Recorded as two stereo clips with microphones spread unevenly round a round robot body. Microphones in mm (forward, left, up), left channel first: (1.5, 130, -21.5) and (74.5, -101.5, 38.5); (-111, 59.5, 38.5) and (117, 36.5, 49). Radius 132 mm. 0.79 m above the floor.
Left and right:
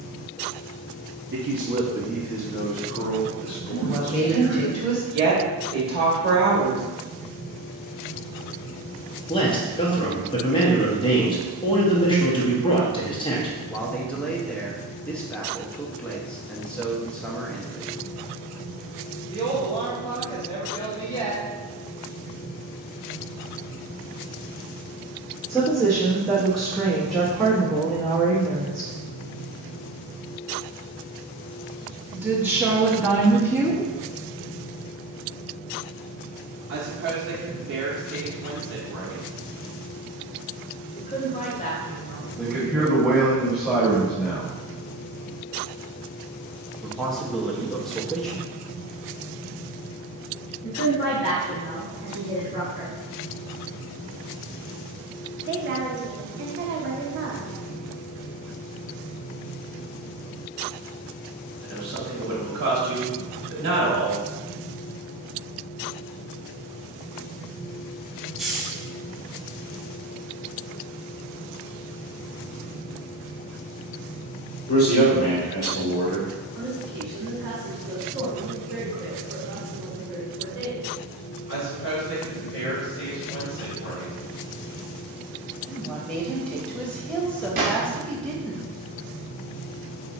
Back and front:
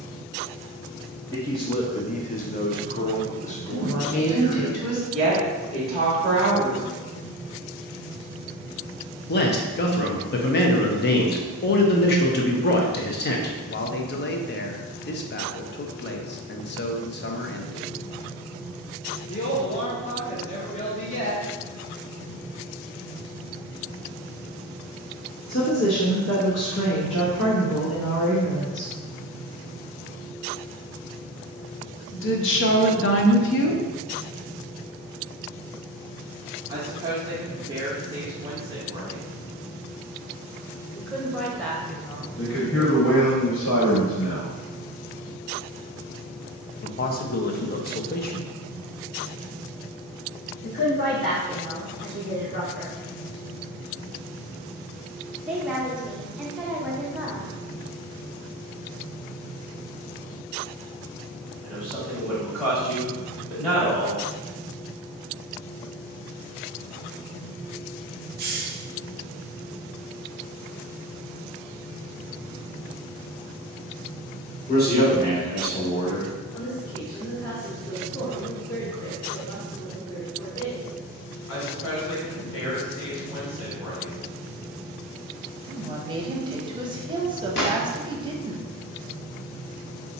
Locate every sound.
1.3 s a man speaking: 120° right, 0.7 m; by 4.7 s 110° left, 1.4 m
3.7 s a woman speaking: 170° left, 1.4 m
5.1 s a woman speaking: 40° right, 1.1 m
9.3 s a man speaking: 155° left, 0.6 m
13.7 s a man speaking: 175° left, 0.5 m
19.3 s a woman speaking: 145° left, 0.8 m
25.5 s a woman speaking: straight behind, 1.0 m
32.1 s a woman speaking: 165° right, 0.6 m
36.7 s a woman speaking: 75° right, 0.7 m
40.9 s a woman speaking: 90° left, 1.1 m
42.4 s a man speaking: 165° right, 1.3 m
46.8 s a man speaking: straight behind, 0.5 m
50.6 s a woman speaking: 140° left, 1.6 m
55.5 s a woman speaking: 95° right, 0.8 m
61.6 s a man speaking: 105° right, 1.2 m
68.4 s a hiss: straight ahead, 0.5 m
74.7 s a man speaking: 130° left, 2.0 m
76.5 s a woman speaking: 120° right, 1.0 m
81.5 s a woman speaking: 145° left, 1.9 m
85.6 s a woman speaking: 50° left, 0.8 m
87.6 s a gunshot: 135° right, 0.9 m